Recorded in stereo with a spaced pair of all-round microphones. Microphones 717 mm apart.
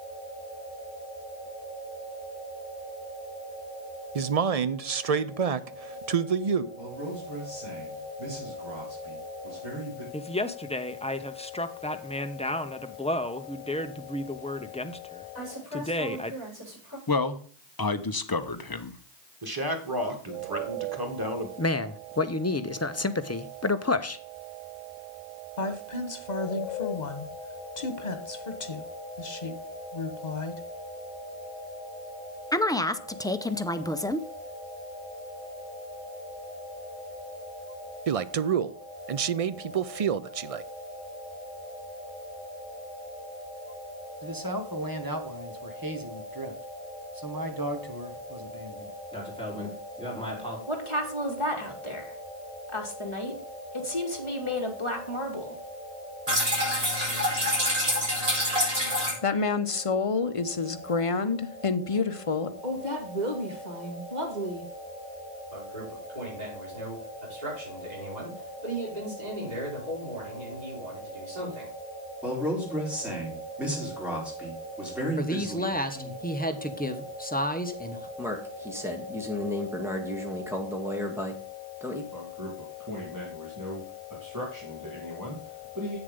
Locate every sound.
4.2 s a man speaking: 55° right (ahead or behind), 0.7 m
6.8 s a man speaking: 45° right (ahead or behind), 5 m
10.1 s a woman speaking: 10° left (ahead or behind), 0.8 m
15.3 s a woman speaking: 30° right (ahead or behind), 7 m
17.1 s a man speaking: 30° left (ahead or behind), 0.8 m
19.4 s a man speaking: 30° right (ahead or behind), 1.7 m
21.6 s a man speaking: 20° left (ahead or behind), 0.7 m
25.6 s a woman speaking: 75° left (ahead or behind), 1.6 m
32.5 s a woman speaking: 5° left (ahead or behind), 0.5 m
38.1 s a man speaking: 55° right (ahead or behind), 0.6 m
44.2 s a man speaking: 30° right (ahead or behind), 1.4 m
49.1 s a man speaking: 5° left (ahead or behind), 4 m
50.7 s a woman speaking: 45° left (ahead or behind), 2 m
56.3 s dripping: 60° right (ahead or behind), 5 m
59.2 s a woman speaking: 50° left (ahead or behind), 0.9 m
62.6 s a woman speaking: 85° right, 3 m
65.5 s a man speaking: 70° right (ahead or behind), 5.5 m
72.2 s a man speaking: centre (ahead or behind), 4.5 m
75.2 s a man speaking: 10° left (ahead or behind), 1.0 m
78.2 s a man speaking: 5° right (ahead or behind), 1.9 m
82.1 s a man speaking: 25° right (ahead or behind), 2.5 m